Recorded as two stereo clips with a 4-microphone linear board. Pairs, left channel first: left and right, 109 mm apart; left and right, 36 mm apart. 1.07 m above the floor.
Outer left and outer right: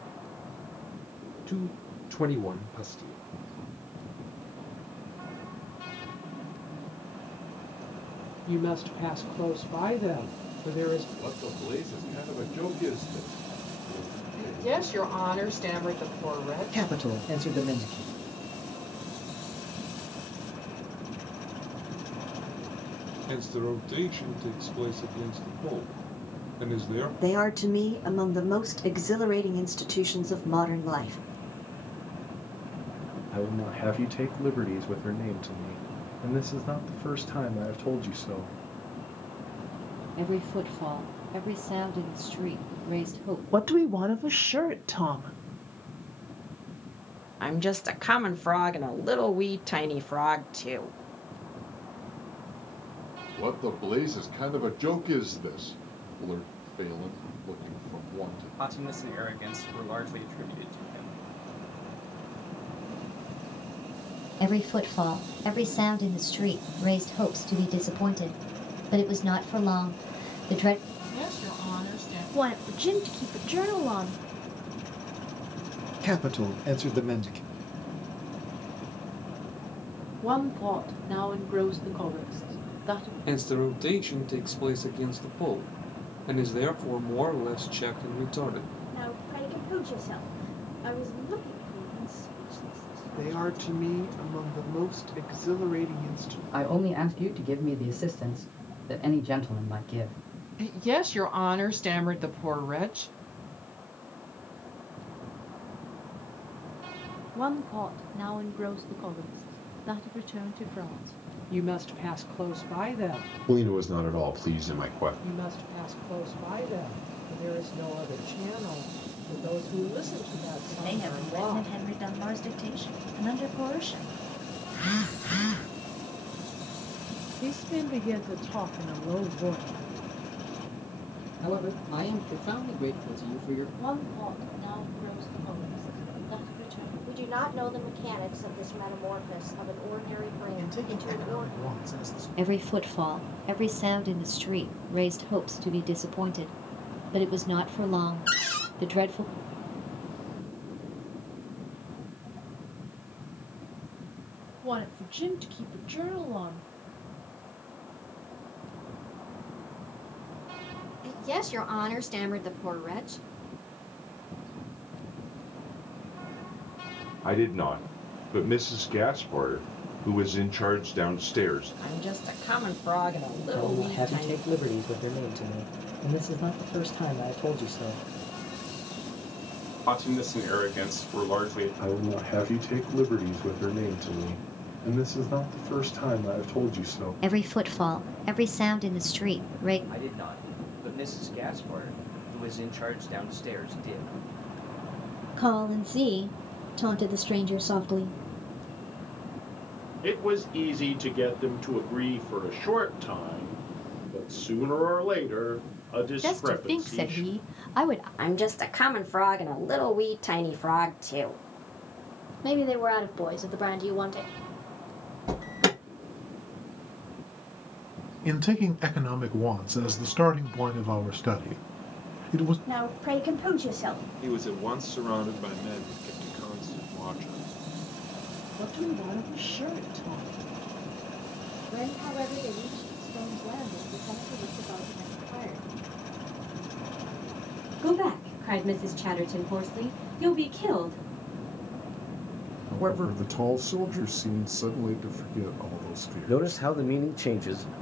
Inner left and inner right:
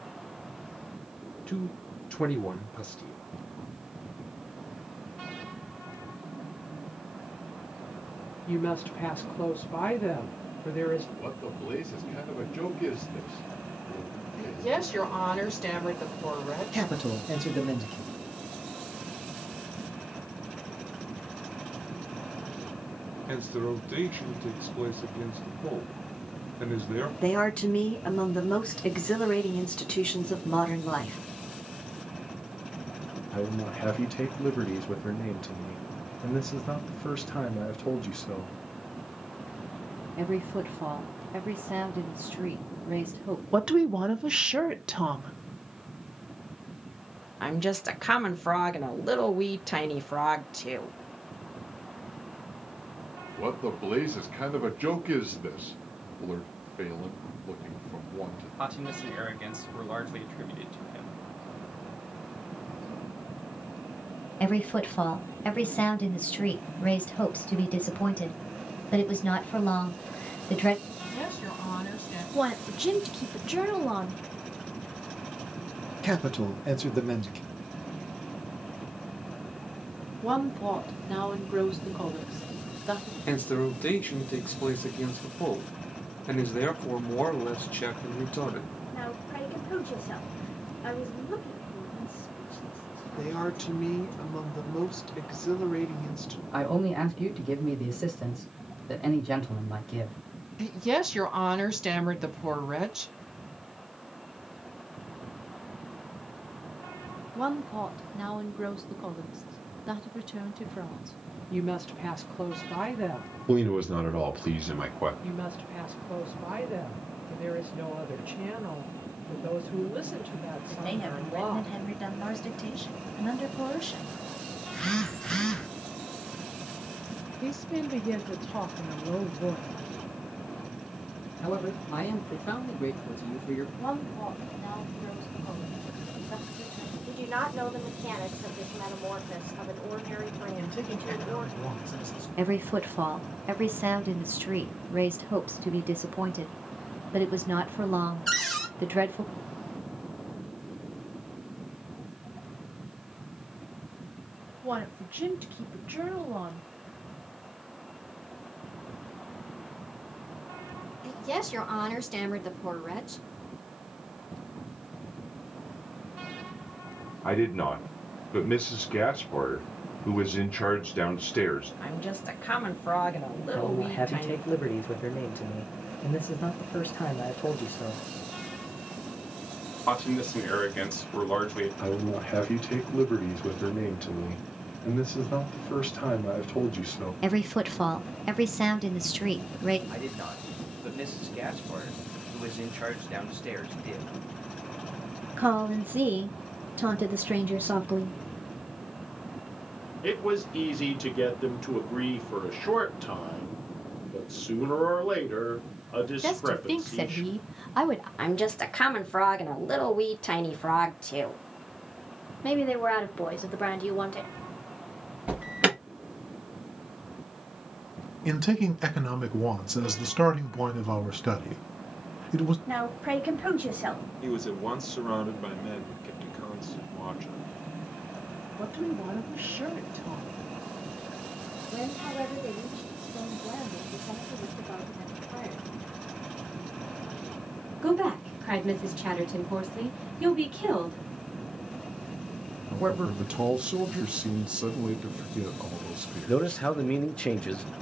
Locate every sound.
1.5 s a man speaking: 20° left (ahead or behind), 0.6 m
8.5 s a woman speaking: 50° left (ahead or behind), 1.0 m
11.2 s a man speaking: 15° left (ahead or behind), 1.4 m
14.4 s a woman speaking: 10° left (ahead or behind), 1.4 m
16.7 s a man speaking: centre (ahead or behind), 0.8 m
23.3 s a man speaking: 55° right (ahead or behind), 1.0 m
27.2 s a woman speaking: 30° left (ahead or behind), 0.9 m
33.3 s a man speaking: 15° left (ahead or behind), 0.8 m
40.2 s a woman speaking: 55° right (ahead or behind), 0.6 m
43.5 s a woman speaking: 20° right (ahead or behind), 0.6 m
47.4 s a woman speaking: 5° left (ahead or behind), 0.6 m
53.4 s a man speaking: 45° right (ahead or behind), 1.0 m
58.6 s a man speaking: 30° right (ahead or behind), 0.9 m
64.4 s a woman speaking: 40° left (ahead or behind), 0.9 m
70.8 s a woman speaking: 55° left (ahead or behind), 1.6 m
72.3 s a woman speaking: 10° right (ahead or behind), 0.7 m
76.0 s a man speaking: 5° right (ahead or behind), 0.6 m
80.2 s a woman speaking: 15° right (ahead or behind), 1.1 m
83.3 s a man speaking: 50° left (ahead or behind), 0.9 m
88.9 s a woman speaking: 45° left (ahead or behind), 1.0 m
93.2 s a woman speaking: 15° left (ahead or behind), 0.9 m
96.5 s a man speaking: 5° right (ahead or behind), 1.4 m
100.6 s a woman speaking: 10° right (ahead or behind), 0.7 m
107.3 s a woman speaking: 15° right (ahead or behind), 0.6 m
111.5 s a woman speaking: centre (ahead or behind), 0.7 m
113.5 s a man speaking: 35° right (ahead or behind), 0.8 m
115.2 s a woman speaking: 40° right (ahead or behind), 0.9 m
120.7 s a woman speaking: 5° left (ahead or behind), 1.2 m
124.7 s a phone buzzing: 15° left (ahead or behind), 0.6 m
127.4 s a woman speaking: centre (ahead or behind), 0.6 m
131.4 s a man speaking: 65° left (ahead or behind), 1.1 m
133.8 s a woman speaking: 55° left (ahead or behind), 1.5 m
137.1 s a woman speaking: 50° right (ahead or behind), 1.3 m
140.6 s a man speaking: 35° left (ahead or behind), 1.3 m
142.4 s a woman speaking: 75° right (ahead or behind), 0.6 m
148.3 s a cupboard door: 15° left (ahead or behind), 1.1 m
154.6 s a woman speaking: 60° right (ahead or behind), 0.9 m
161.0 s a woman speaking: 5° left (ahead or behind), 0.9 m
167.2 s a man speaking: 30° left (ahead or behind), 0.9 m
171.8 s a woman speaking: 50° left (ahead or behind), 1.0 m
173.5 s a man speaking: 55° left (ahead or behind), 0.7 m
179.9 s a man speaking: 30° left (ahead or behind), 1.2 m
181.8 s a man speaking: 25° left (ahead or behind), 1.1 m
187.2 s a woman speaking: 5° right (ahead or behind), 0.6 m
189.9 s a man speaking: 35° right (ahead or behind), 0.9 m
195.4 s a woman speaking: 55° right (ahead or behind), 0.7 m
200.0 s a man speaking: 10° left (ahead or behind), 1.2 m
206.2 s a woman speaking: centre (ahead or behind), 0.6 m
208.2 s a woman speaking: 25° left (ahead or behind), 0.8 m
212.4 s a woman speaking: 40° left (ahead or behind), 0.8 m
215.3 s an alarm: 35° right (ahead or behind), 0.8 m
218.2 s a man speaking: 15° right (ahead or behind), 0.7 m
222.7 s a woman speaking: 40° right (ahead or behind), 1.4 m
224.2 s a man speaking: 5° left (ahead or behind), 0.9 m
228.6 s a woman speaking: 75° right (ahead or behind), 1.0 m
231.7 s a woman speaking: 5° right (ahead or behind), 1.0 m
237.8 s a woman speaking: 25° right (ahead or behind), 1.5 m
242.7 s a man speaking: 25° right (ahead or behind), 0.6 m
246.3 s a man speaking: 30° left (ahead or behind), 0.6 m